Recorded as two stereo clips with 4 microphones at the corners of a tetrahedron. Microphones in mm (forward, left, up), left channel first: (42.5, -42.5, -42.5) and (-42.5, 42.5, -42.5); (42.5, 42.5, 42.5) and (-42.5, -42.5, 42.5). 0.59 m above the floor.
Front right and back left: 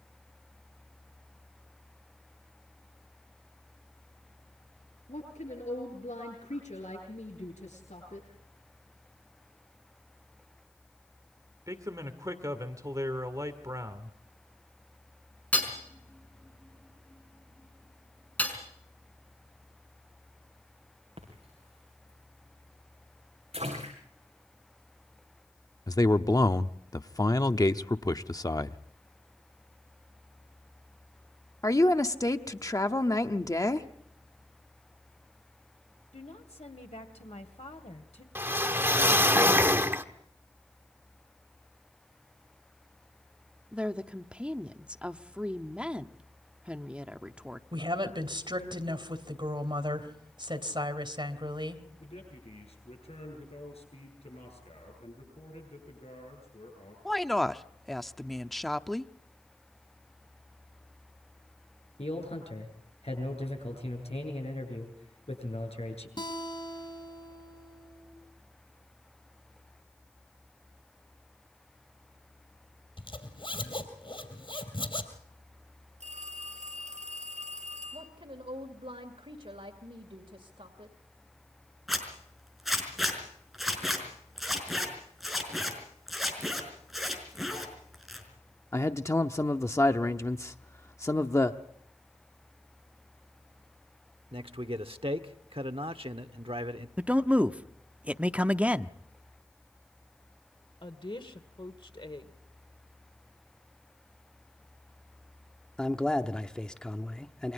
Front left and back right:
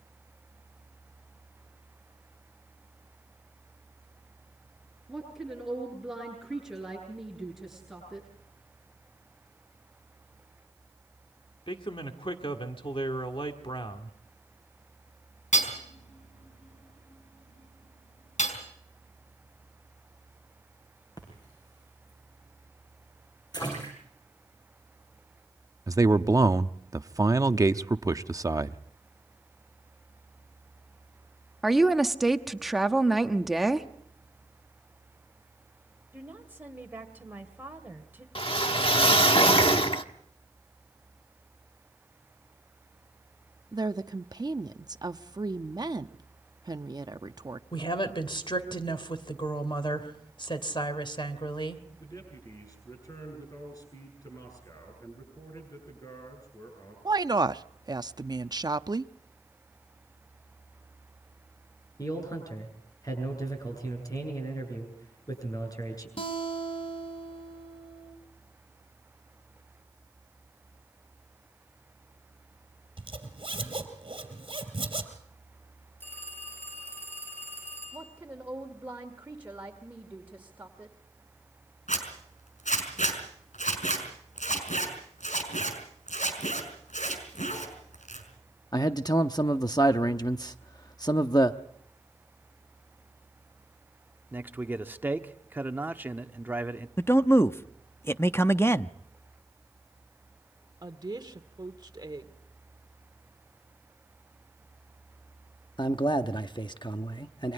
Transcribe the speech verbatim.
What can an old blind creature like me do to stop it? Bake them in a quick oven till they are a light brown. As they were blown, the final gates were pushed aside. Are you in a state to travel night and day? Do not send me back to my father. To... They're the companions of free men, Henrietta retorted. We haven't been strict enough with the girl, Mother, said Cyrus angrily. The deputies returned with all speed to Moscow and reported that the guards were out. Why not? Asked the man sharply. The old hunter had no difficulty in obtaining an interview with the military chief. What can an old blind creature like me do to stop it? I had to tell him some of the side arrangements, some of the... Next we get a stake, cut a notch in it, and drive it in. But don't move. It may come again. A dish of poached egg. I'm glad that I faced Conway, and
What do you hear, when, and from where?
5.1 s a woman speaking: 50° right, 9 m
11.7 s a man speaking: 80° left, 1.9 m
15.5 s hammering: 35° left, 5.5 m
21.2 s a splash: 100° left, 7.5 m
25.9 s a man speaking: 85° right, 0.8 m
31.6 s a woman speaking: 45° right, 1.1 m
36.1 s a woman speaking: 60° right, 2 m
38.4 s a whoosh: 70° left, 1.3 m
43.7 s a woman speaking: 155° right, 0.8 m
47.7 s a woman speaking: 90° left, 3 m
52.0 s a man speaking: 15° right, 10 m
57.0 s a woman speaking: 130° right, 0.6 m
62.0 s a man speaking: 15° right, 8.5 m
66.2 s a guitar: 5° left, 2.5 m
73.0 s a zipper: 90° right, 3 m
76.0 s a phone ringing: 120° left, 8 m
77.9 s a woman speaking: 150° left, 2 m
81.9 s a zipper: 45° left, 5 m
88.7 s a man speaking: 5° left, 0.8 m
94.3 s a man speaking: 155° left, 1.1 m
97.0 s a man speaking: 75° left, 0.7 m
100.8 s a woman speaking: 85° right, 1.8 m
105.8 s a man speaking: 35° left, 0.9 m